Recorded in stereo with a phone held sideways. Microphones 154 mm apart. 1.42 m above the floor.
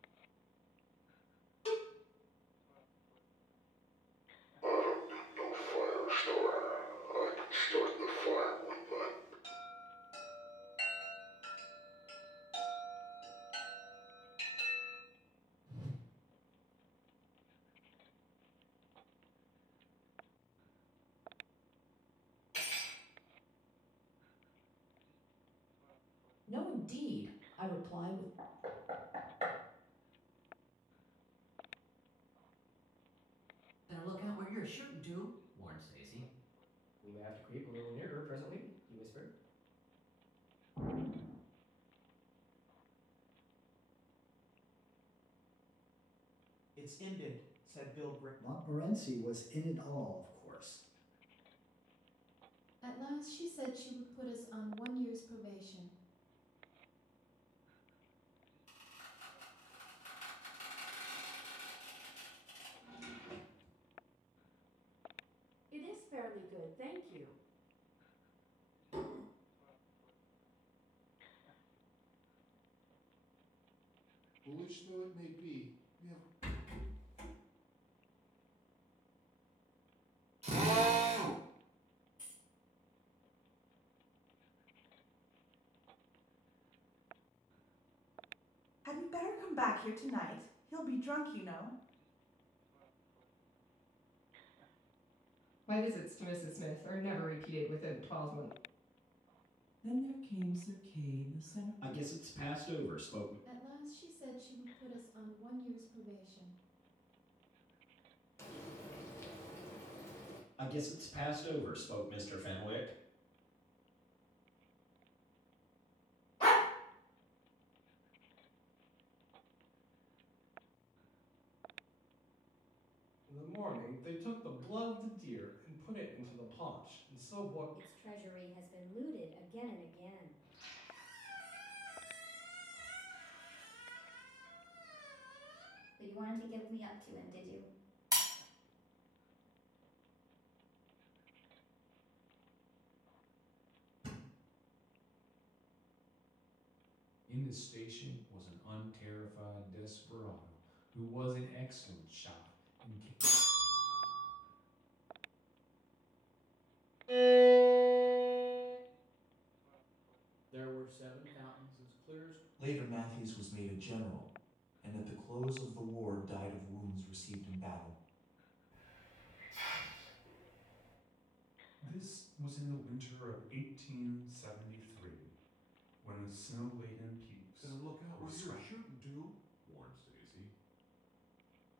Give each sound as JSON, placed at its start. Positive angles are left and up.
{"t": 1.6, "sound": "a cowbell", "side_deg": 45, "distance_m": 0.6}
{"t": 4.6, "sound": "laughter", "side_deg": 60, "distance_m": 0.9}
{"t": 9.4, "sound": "a chime", "side_deg": 40, "distance_m": 1.3}
{"t": 15.7, "sound": "a whoosh", "side_deg": -30, "distance_m": 0.7}
{"t": 22.5, "sound": "cutlery clinking", "side_deg": 55, "distance_m": 1.3}
{"t": 26.5, "sound": "a woman speaking", "side_deg": 70, "distance_m": 1.1}
{"t": 28.4, "sound": "knocking", "side_deg": -45, "distance_m": 0.7}
{"t": 33.9, "sound": "a man speaking", "side_deg": 45, "distance_m": 1.5}
{"t": 37.0, "sound": "a man speaking", "side_deg": 55, "distance_m": 1.3}
{"t": 40.8, "sound": "an explosion", "side_deg": 20, "distance_m": 1.2}
{"t": 46.8, "sound": "a man speaking", "side_deg": 30, "distance_m": 0.8}
{"t": 48.4, "sound": "a man speaking", "side_deg": 60, "distance_m": 0.8}
{"t": 52.8, "sound": "a woman speaking", "side_deg": 25, "distance_m": 0.8}
{"t": 58.7, "sound": "a squeak", "side_deg": 60, "distance_m": 1.1}
{"t": 62.8, "sound": "a drawer", "side_deg": -20, "distance_m": 0.8}
{"t": 65.7, "sound": "a woman speaking", "side_deg": -60, "distance_m": 0.6}
{"t": 68.9, "sound": "dishes clattering", "side_deg": -50, "distance_m": 0.8}
{"t": 74.5, "sound": "a man speaking", "side_deg": 35, "distance_m": 1.0}
{"t": 76.4, "sound": "a rattle", "side_deg": 50, "distance_m": 1.6}
{"t": 80.4, "sound": "a drill", "side_deg": -50, "distance_m": 0.5}
{"t": 82.2, "sound": "keys jangling", "side_deg": 70, "distance_m": 1.0}
{"t": 88.8, "sound": "a woman speaking", "side_deg": 20, "distance_m": 0.6}
{"t": 95.7, "sound": "a woman speaking", "side_deg": 55, "distance_m": 1.7}
{"t": 99.8, "sound": "a woman speaking", "side_deg": 55, "distance_m": 1.8}
{"t": 101.8, "sound": "a man speaking", "side_deg": 55, "distance_m": 1.7}
{"t": 103.5, "sound": "a woman speaking", "side_deg": -20, "distance_m": 0.8}
{"t": 108.4, "sound": "frying", "side_deg": 20, "distance_m": 0.6}
{"t": 110.6, "sound": "a man speaking", "side_deg": 45, "distance_m": 1.4}
{"t": 116.4, "sound": "a dog barking", "side_deg": 40, "distance_m": 1.8}
{"t": 123.3, "sound": "a man speaking", "side_deg": 65, "distance_m": 1.4}
{"t": 127.7, "sound": "a woman speaking", "side_deg": 60, "distance_m": 0.9}
{"t": 130.4, "sound": "a squeak", "side_deg": 40, "distance_m": 1.4}
{"t": 136.0, "sound": "a woman speaking", "side_deg": 60, "distance_m": 1.5}
{"t": 138.1, "sound": "breaking glass", "side_deg": -25, "distance_m": 0.6}
{"t": 144.0, "sound": "a thud", "side_deg": -35, "distance_m": 1.0}
{"t": 147.3, "sound": "a man speaking", "side_deg": 85, "distance_m": 1.2}
{"t": 153.2, "sound": "a bell", "side_deg": 60, "distance_m": 0.7}
{"t": 157.1, "sound": "a violin", "side_deg": -25, "distance_m": 0.7}
{"t": 160.5, "sound": "a man speaking", "side_deg": -45, "distance_m": 0.5}
{"t": 162.6, "sound": "a man speaking", "side_deg": 50, "distance_m": 1.6}
{"t": 168.7, "sound": "a hiss", "side_deg": 55, "distance_m": 1.1}
{"t": 171.8, "sound": "a man speaking", "side_deg": 50, "distance_m": 1.5}
{"t": 177.6, "sound": "a man speaking", "side_deg": 75, "distance_m": 1.3}